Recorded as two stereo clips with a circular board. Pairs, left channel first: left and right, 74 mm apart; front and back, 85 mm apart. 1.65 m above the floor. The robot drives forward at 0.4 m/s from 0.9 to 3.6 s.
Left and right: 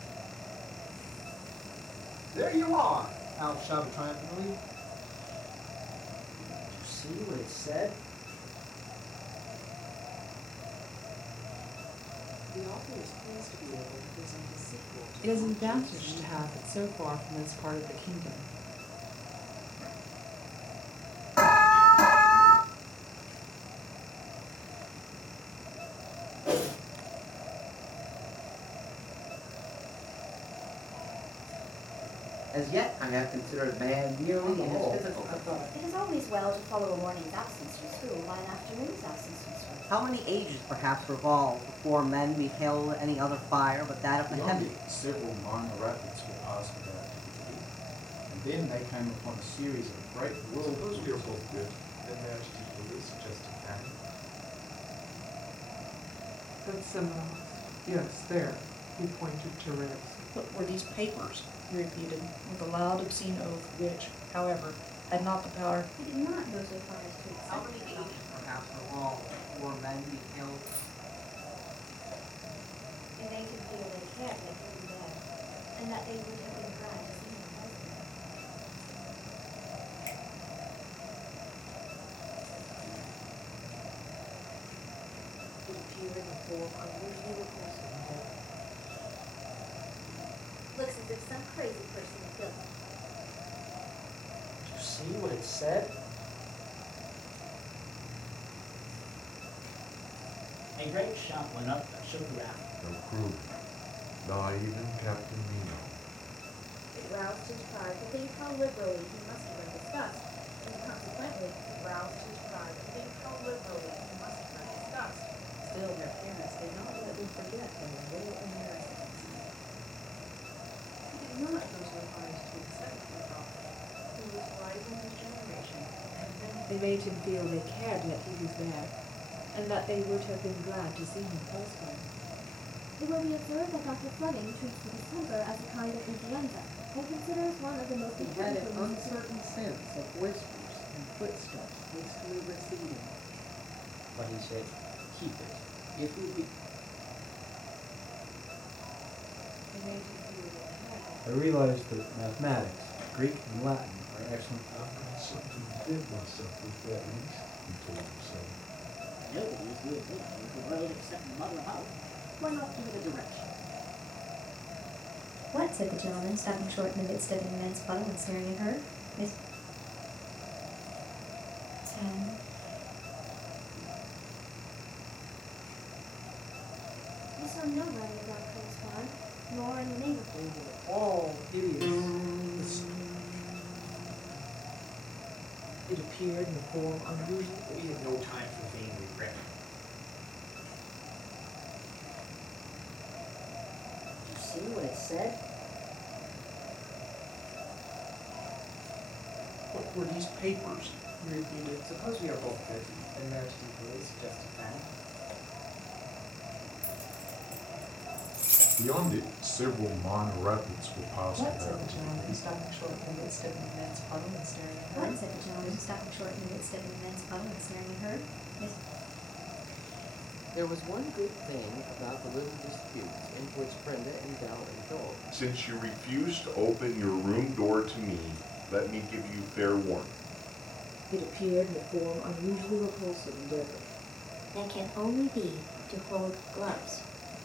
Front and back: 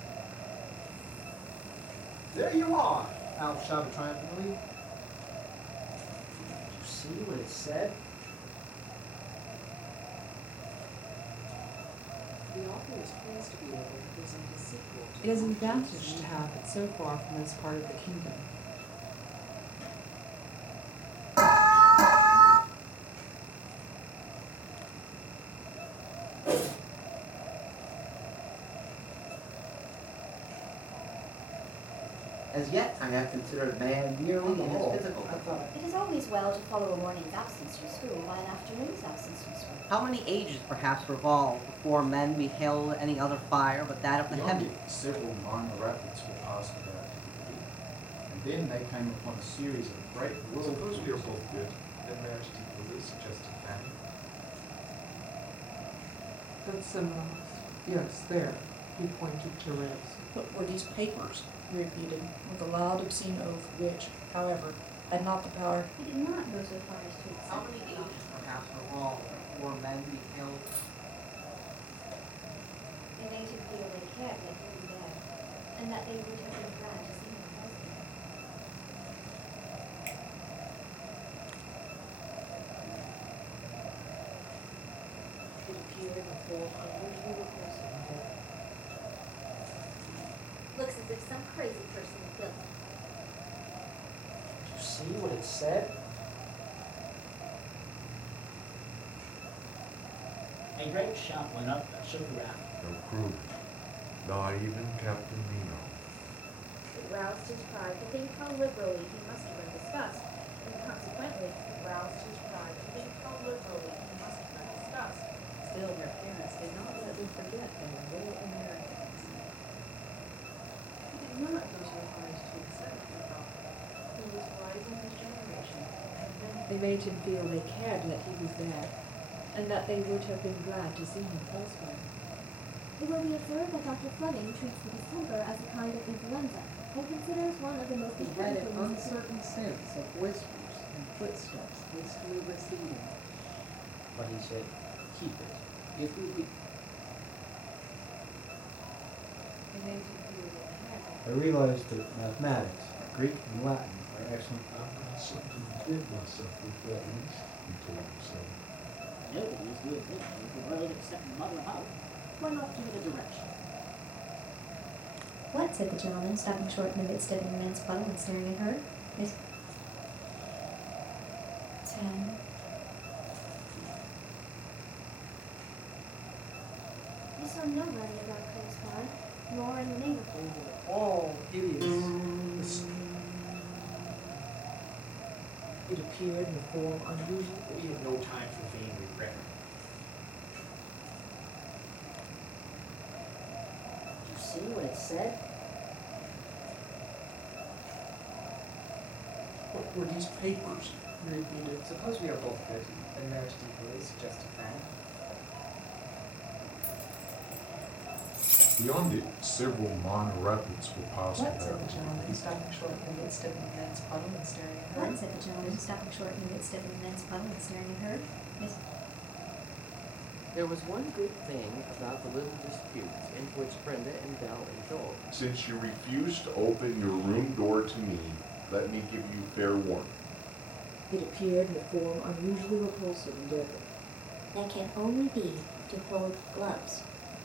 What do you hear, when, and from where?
2.3 s a man speaking: 40° right, 1.4 m; by 4.6 s 60° right, 1.1 m
6.6 s a man speaking: 110° right, 1.7 m
12.5 s a woman speaking: 175° right, 3 m
15.2 s a woman speaking: 45° right, 0.7 m
21.4 s an alarm: 160° left, 0.6 m
26.4 s a whoosh: 150° right, 0.7 m
32.5 s a man speaking: 135° right, 0.9 m
34.4 s a man speaking: 125° right, 1.4 m
35.7 s a woman speaking: 135° right, 1.7 m
39.9 s a man speaking: 95° right, 0.5 m
44.3 s a man speaking: 140° left, 1.9 m
50.6 s a man speaking: 175° left, 3 m
56.6 s a woman speaking: 155° right, 0.8 m
60.4 s a woman speaking: 165° left, 0.7 m
66.0 s a woman speaking: 145° right, 1.0 m
67.5 s a man speaking: 165° left, 2 m
70.7 s a dropped coin: 100° right, 1.6 m
73.2 s a woman speaking: 150° left, 1.2 m
80.1 s a finger snap: 115° left, 0.8 m
85.7 s a woman speaking: 170° left, 3 m
90.8 s a woman speaking: 145° left, 1.3 m
94.6 s a man speaking: 175° right, 3 m
100.8 s a man speaking: 135° right, 2.5 m
102.8 s a man speaking: 120° left, 0.7 m
107.0 s a woman speaking: 120° left, 0.7 m
111.7 s a woman speaking: 160° left, 2 m
115.6 s a woman speaking: 60° right, 1.1 m
121.1 s a woman speaking: straight behind, 2 m
126.7 s a woman speaking: straight behind, 2.0 m
133.0 s a woman speaking: 115° right, 2.5 m
138.2 s a woman speaking: 150° right, 0.6 m
144.2 s a man speaking: 55° right, 0.9 m
149.7 s a woman speaking: 120° right, 2 m
151.2 s a man speaking: 40° right, 1.0 m
154.7 s a man speaking: 170° left, 2.5 m
159.3 s a man speaking: 115° right, 2.5 m
165.5 s a woman speaking: 145° right, 1.0 m
171.8 s a woman speaking: 145° right, 2.5 m
177.4 s a woman speaking: 130° right, 2 m
180.3 s a woman speaking: 90° right, 1.2 m
181.8 s a guitar: straight behind, 1.2 m
185.9 s a woman speaking: 165° left, 1.4 m
187.7 s a man speaking: 175° left, 3 m
194.2 s a man speaking: 45° right, 0.8 m
199.7 s a woman speaking: 165° right, 1.1 m
201.8 s a man speaking: 140° left, 2.0 m
206.8 s keys jangling: 125° right, 0.7 m
208.8 s a man speaking: 80° right, 0.9 m
211.4 s a woman speaking: 75° right, 1.1 m
214.9 s a woman speaking: 160° right, 2.5 m
220.6 s a woman speaking: 115° left, 0.6 m
225.3 s a man speaking: 170° right, 1.2 m
231.1 s a woman speaking: 155° right, 2.0 m
234.5 s a woman speaking: 170° left, 0.7 m